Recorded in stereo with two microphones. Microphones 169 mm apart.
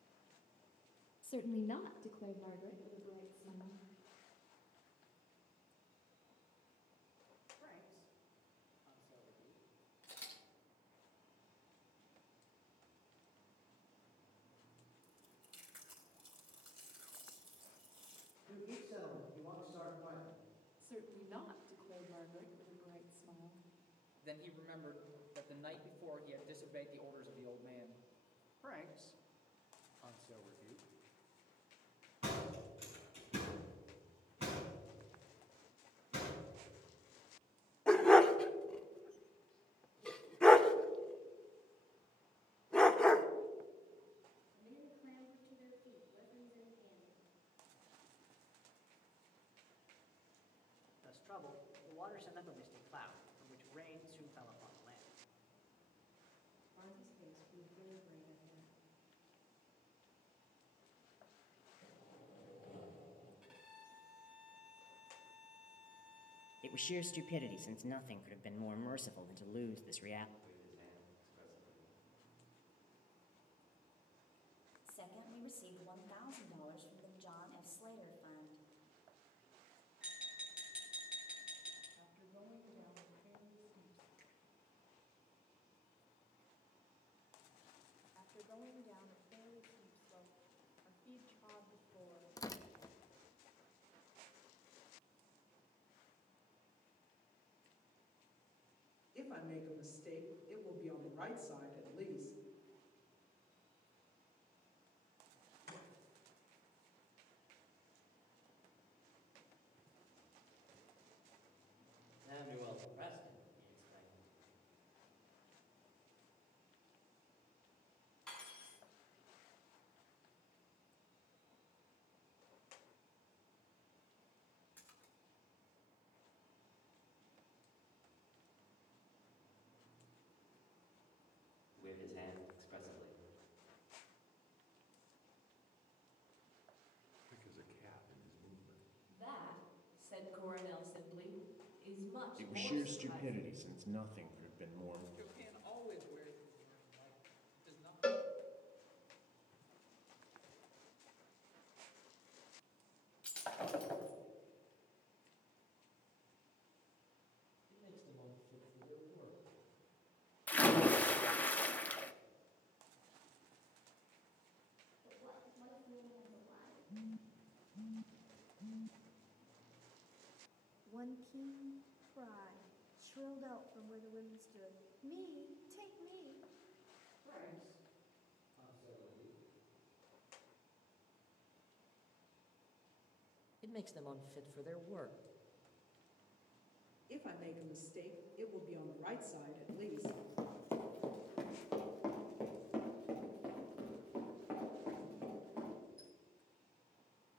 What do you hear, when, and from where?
1.2 s a woman speaking: 30° left (ahead or behind), 0.6 m; by 3.8 s 25° left (ahead or behind), 2 m
7.6 s a man speaking: 20° left (ahead or behind), 5 m
10.0 s a camera shutter: 15° left (ahead or behind), 3.5 m
15.0 s chewing: 30° right (ahead or behind), 3 m
18.5 s a man speaking: 20° right (ahead or behind), 4 m
20.8 s a woman speaking: 10° right (ahead or behind), 1.9 m
24.2 s a man speaking: 65° right (ahead or behind), 1.5 m
28.6 s a man speaking: 5° left (ahead or behind), 1.2 m
32.2 s a door slam: 40° right (ahead or behind), 5.5 m
37.9 s a dog barking: 5° left (ahead or behind), 0.7 m
44.5 s a woman speaking: 75° right (ahead or behind), 5 m
51.0 s a man speaking: 5° left (ahead or behind), 1.7 m
56.7 s a woman speaking: 45° right (ahead or behind), 5 m
61.8 s sawing: 55° left (ahead or behind), 5.5 m
63.4 s a violin: 5° right (ahead or behind), 2.5 m
66.6 s a man speaking: 55° left (ahead or behind), 0.5 m
70.4 s a man speaking: 25° right (ahead or behind), 6.5 m
74.8 s a woman speaking: 30° left (ahead or behind), 1.9 m
80.0 s tapping: 5° right (ahead or behind), 4.5 m
82.0 s a woman speaking: 65° right (ahead or behind), 4 m
84.2 s a finger snap: 65° right (ahead or behind), 2 m
88.2 s a woman speaking: 10° left (ahead or behind), 1.3 m
92.4 s tearing paper: 20° left (ahead or behind), 0.6 m
99.1 s a woman speaking: 5° right (ahead or behind), 5 m
105.7 s chopping: 70° right (ahead or behind), 5 m
112.2 s a man speaking: 65° right (ahead or behind), 4 m
118.3 s cutlery clinking: 5° left (ahead or behind), 4 m
124.8 s a splash: 10° left (ahead or behind), 2.5 m
131.8 s a man speaking: 35° left (ahead or behind), 5 m
137.2 s a man speaking: 65° right (ahead or behind), 1.6 m
139.1 s a woman speaking: 60° right (ahead or behind), 4.5 m
142.4 s a man speaking: 45° right (ahead or behind), 1.0 m
145.1 s a woman speaking: 75° left (ahead or behind), 1.6 m
148.0 s a cowbell: 10° left (ahead or behind), 1.0 m
153.2 s breaking glass: 5° left (ahead or behind), 1.9 m
157.7 s a man speaking: 50° left (ahead or behind), 5.5 m
160.5 s a splash: 10° left (ahead or behind), 0.6 m
165.0 s a woman speaking: 40° right (ahead or behind), 4.5 m
166.9 s a phone buzzing: 5° left (ahead or behind), 5.5 m
170.9 s a woman speaking: 20° right (ahead or behind), 1.3 m
177.2 s a man speaking: 60° right (ahead or behind), 6 m
183.6 s a man speaking: centre (ahead or behind), 0.9 m
187.1 s a woman speaking: 55° right (ahead or behind), 1.9 m
189.7 s running footsteps: 45° left (ahead or behind), 1.0 m; by 195.7 s 10° right (ahead or behind), 6.5 m
196.0 s a squeak: 75° right (ahead or behind), 1.7 m